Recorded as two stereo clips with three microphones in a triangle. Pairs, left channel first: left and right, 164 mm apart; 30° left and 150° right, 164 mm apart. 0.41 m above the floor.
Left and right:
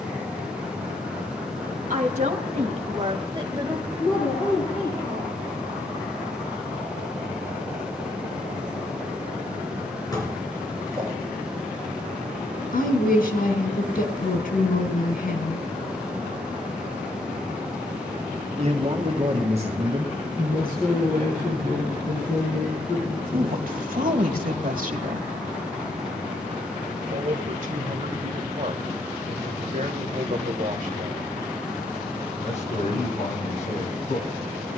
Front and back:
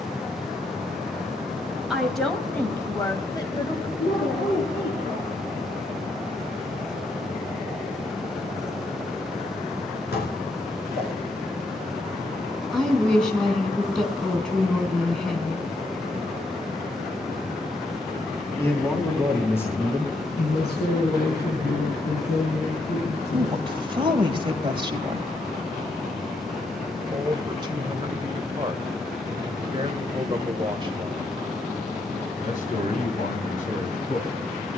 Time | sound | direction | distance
1.9 | a woman speaking | 65° right | 2.0 m
4.0 | a woman speaking | 45° left | 10 m
10.1 | dishes clattering | 20° left | 4 m
12.7 | a woman speaking | 115° left | 4 m
18.6 | a man speaking | 45° right | 3 m
20.4 | a woman speaking | 25° left | 6 m
23.3 | a woman speaking | 95° right | 2 m
26.9 | a man speaking | 100° right | 1.8 m
32.4 | a man speaking | 55° left | 3 m